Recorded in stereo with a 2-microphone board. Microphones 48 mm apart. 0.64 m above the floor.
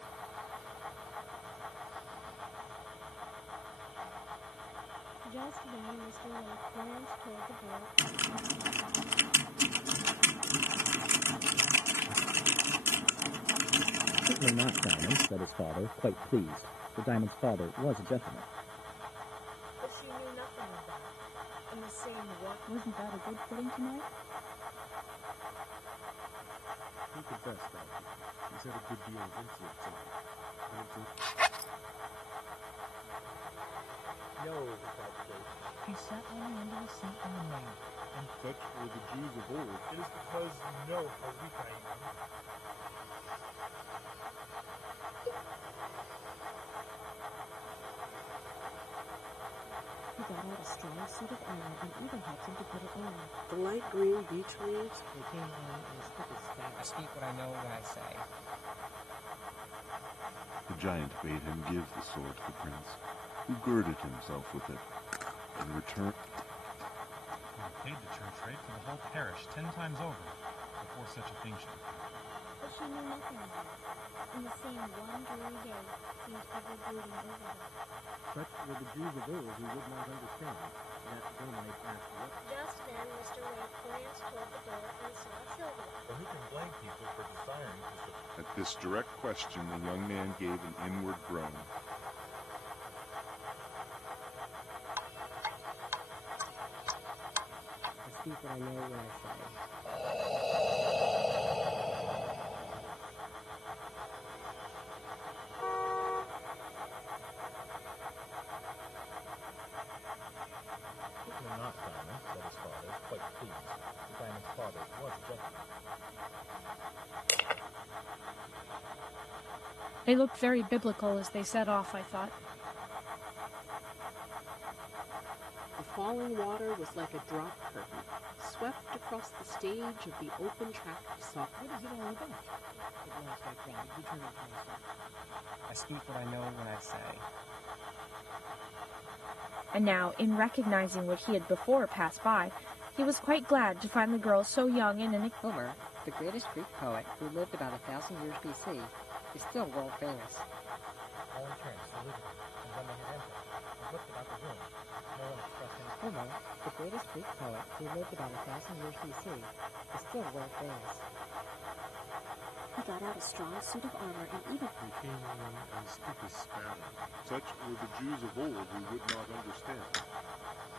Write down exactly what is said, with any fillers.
Just then, Mister Lawrence heard the bell. "Certainly not, Diamond," said his father, quite pleased, for Diamond's father was a gentleman. But she knew nothing of that. And was saying what? Wasn't that a good footing tonight? He confessed that. He's had a good deal of influence tonight. No, replied the ghost. He sat on the end of the seat and remained, and such were the Jews of old. It is because you know how weak I am. He got out a strong suit of armor and even helped him to put it on. The light green beech leaves? They came on as thick as that. I speak what I know when I say. The giant bade him give the sword to the prince, who girded himself with it, and returned. He paid the church rate for the whole parish ten times over, before such a thing should occur. But she knew nothing of it. In the same one dreary day, seemed ever brooding over her. Such were the Jews of old who would not understand that they might ask what. Just then, Mister Wade glanced toward the door and saw Sylvia. But who can blame people for desiring to... At this direct question, the young man gave an inward groan. I speak what I know when I say. Not Diamond, said his father, quite pleased. Diamond's father was a gentleman. They looked very biblical as they set off, I thought. The falling water was like a drop curtain, swept across the stage of the open track he saw. What is it all about? At last I cried, returning to myself. I speak what I know when I say. And now, in recognizing what he had before passed by, he was quite glad to find the girl so young and in. Homer, the greatest Greek poet who lived about a thousand years B C, is still world famous. All in turn saluted him, and when they had entered, and looked about the room, no one expressed any. Homer, the greatest Greek poet who lived about a thousand years B C, is still world famous. He got out a strong suit of armor and even... He came on as thick as spatter. Such were the Jews of old who would not understand.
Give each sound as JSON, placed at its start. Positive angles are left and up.
{"t": 5.2, "sound": "a woman speaking", "side_deg": 40}
{"t": 8.0, "sound": "typing on a keyboard", "side_deg": -55}
{"t": 14.3, "sound": "a man speaking", "side_deg": 40}
{"t": 19.8, "sound": "a woman speaking", "side_deg": 70}
{"t": 22.7, "sound": "a woman speaking", "side_deg": 30}
{"t": 27.1, "sound": "a man speaking", "side_deg": 85}
{"t": 31.2, "sound": "a zipper", "side_deg": 25}
{"t": 34.4, "sound": "a man speaking", "side_deg": 60}
{"t": 35.8, "sound": "a man speaking", "side_deg": -15}
{"t": 38.4, "sound": "a man speaking", "side_deg": -55}
{"t": 39.9, "sound": "a man speaking", "side_deg": -70}
{"t": 45.3, "sound": "a cowbell", "side_deg": 45}
{"t": 50.2, "sound": "a woman speaking", "side_deg": 75}
{"t": 53.5, "sound": "a woman speaking", "side_deg": -60}
{"t": 55.1, "sound": "a man speaking", "side_deg": 10}
{"t": 56.8, "sound": "a man speaking", "side_deg": -15}
{"t": 60.7, "sound": "a man speaking", "side_deg": 30}
{"t": 65.1, "sound": "chewing", "side_deg": 5}
{"t": 67.6, "sound": "a man speaking", "side_deg": 5}
{"t": 72.6, "sound": "a woman speaking", "side_deg": 35}
{"t": 78.3, "sound": "a man speaking", "side_deg": -65}
{"t": 82.4, "sound": "a woman speaking", "side_deg": -20}
{"t": 86.1, "sound": "a man speaking", "side_deg": -60}
{"t": 88.4, "sound": "a man speaking", "side_deg": -10}
{"t": 95.0, "sound": "dripping", "side_deg": -70}
{"t": 98.1, "sound": "a man speaking", "side_deg": -45}
{"t": 99.8, "sound": "breathing", "side_deg": 0}
{"t": 105.6, "sound": "a car horn", "side_deg": 25}
{"t": 111.3, "sound": "a man speaking", "side_deg": 35}
{"t": 117.3, "sound": "crushing", "side_deg": 40}
{"t": 120.1, "sound": "a woman speaking", "side_deg": 0}
{"t": 125.8, "sound": "a woman speaking", "side_deg": -5}
{"t": 131.6, "sound": "a man speaking", "side_deg": 35}
{"t": 135.7, "sound": "a man speaking", "side_deg": -70}
{"t": 139.7, "sound": "a woman speaking", "side_deg": -35}
{"t": 145.4, "sound": "a man speaking", "side_deg": 30}
{"t": 151.3, "sound": "a man speaking", "side_deg": 55}
{"t": 156.0, "sound": "a man speaking", "side_deg": 45}
{"t": 162.8, "sound": "a woman speaking", "side_deg": -55}
{"t": 164.8, "sound": "a man speaking", "side_deg": -5}
{"t": 167.3, "sound": "a man speaking", "side_deg": -10}
{"t": 169.1, "sound": "a clap", "side_deg": 5}